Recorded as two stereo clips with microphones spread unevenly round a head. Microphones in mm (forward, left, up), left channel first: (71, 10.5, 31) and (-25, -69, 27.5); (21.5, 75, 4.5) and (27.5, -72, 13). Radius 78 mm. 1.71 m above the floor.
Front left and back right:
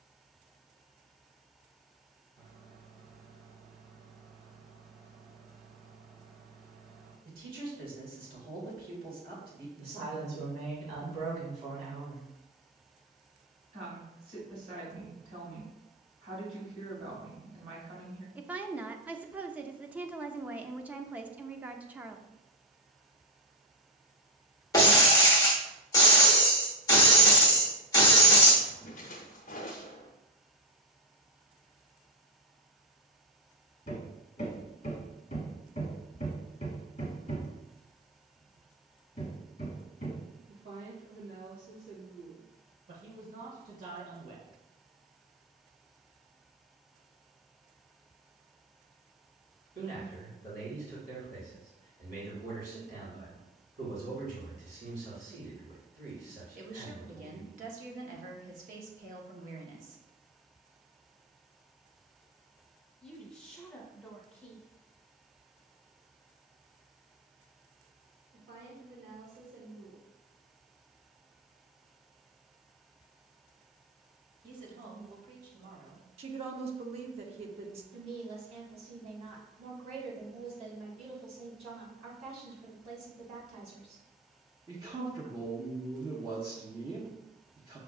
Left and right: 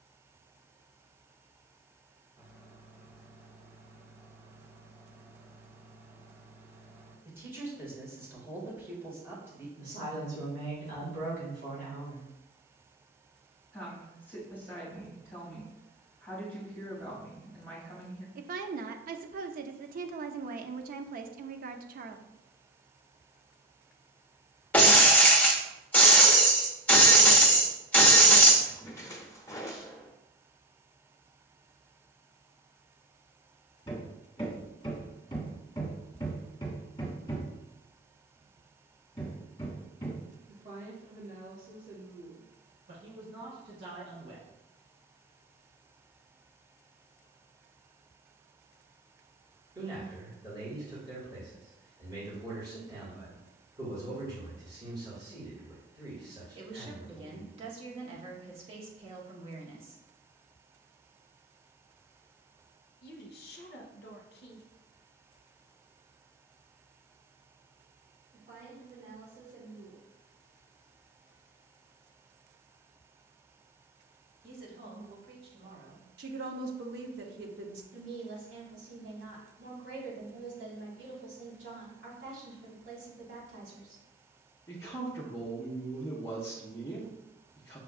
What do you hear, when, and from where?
2.4 s a microwave: 165° right, 1.4 m
7.2 s a man speaking: 160° right, 1.8 m
9.8 s a woman speaking: 110° right, 2.5 m
13.7 s a woman speaking: 175° left, 1.9 m
18.4 s a woman speaking: 60° right, 0.5 m
24.7 s breaking glass: 15° left, 0.9 m
28.7 s a splash: 20° left, 0.6 m
33.9 s hammering: 35° left, 1.2 m
40.5 s a woman speaking: 145° right, 2.0 m
42.9 s a man speaking: 120° right, 1.1 m
49.8 s a man speaking: 155° right, 2.5 m
56.5 s a woman speaking: 135° right, 1.0 m
63.0 s a woman speaking: 125° left, 0.8 m
68.3 s a woman speaking: 145° right, 1.2 m
74.4 s a woman speaking: 120° right, 1.5 m
76.2 s a woman speaking: 105° right, 0.8 m
77.9 s a woman speaking: 105° right, 2 m
84.7 s a man speaking: 160° left, 0.7 m